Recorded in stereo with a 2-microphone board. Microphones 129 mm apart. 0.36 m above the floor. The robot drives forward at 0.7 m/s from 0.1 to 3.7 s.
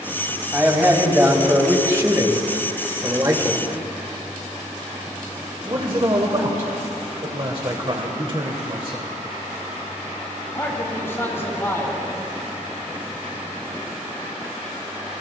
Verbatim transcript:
I have had him down for a week shooting with a rifle. What is it all about? At last I cried, returning to myself. Hearken, sons of fire.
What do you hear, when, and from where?
0.5 s a man speaking: 15° right (ahead or behind), 2.5 m; by 3.7 s 25° right (ahead or behind), 1.4 m
5.7 s a man speaking: 40° right (ahead or behind), 1.1 m
10.5 s a man speaking: 20° left (ahead or behind), 3.5 m